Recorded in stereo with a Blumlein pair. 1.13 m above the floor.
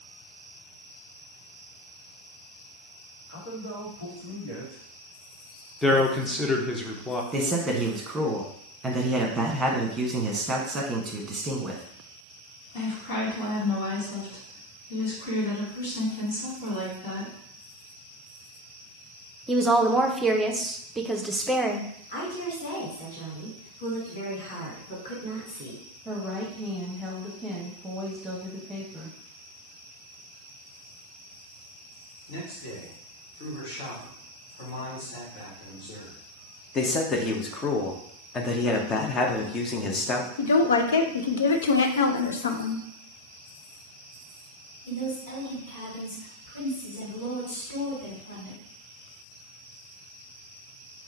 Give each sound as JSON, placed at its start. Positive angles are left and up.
{"t": 3.3, "sound": "a man speaking", "azimuth_deg": 55, "distance_m": 2.5}
{"t": 5.8, "sound": "a man speaking", "azimuth_deg": 10, "distance_m": 0.9}
{"t": 7.3, "sound": "a man speaking", "azimuth_deg": -15, "distance_m": 1.3}
{"t": 12.7, "sound": "a woman speaking", "azimuth_deg": 60, "distance_m": 2.5}
{"t": 19.5, "sound": "a woman speaking", "azimuth_deg": -10, "distance_m": 0.7}
{"t": 22.1, "sound": "a woman speaking", "azimuth_deg": 60, "distance_m": 3.0}
{"t": 26.1, "sound": "a woman speaking", "azimuth_deg": -5, "distance_m": 1.2}
{"t": 32.3, "sound": "a man speaking", "azimuth_deg": 50, "distance_m": 2.0}
{"t": 36.8, "sound": "a man speaking", "azimuth_deg": 25, "distance_m": 0.9}
{"t": 40.4, "sound": "a woman speaking", "azimuth_deg": 65, "distance_m": 0.6}
{"t": 44.9, "sound": "a woman speaking", "azimuth_deg": 65, "distance_m": 2.5}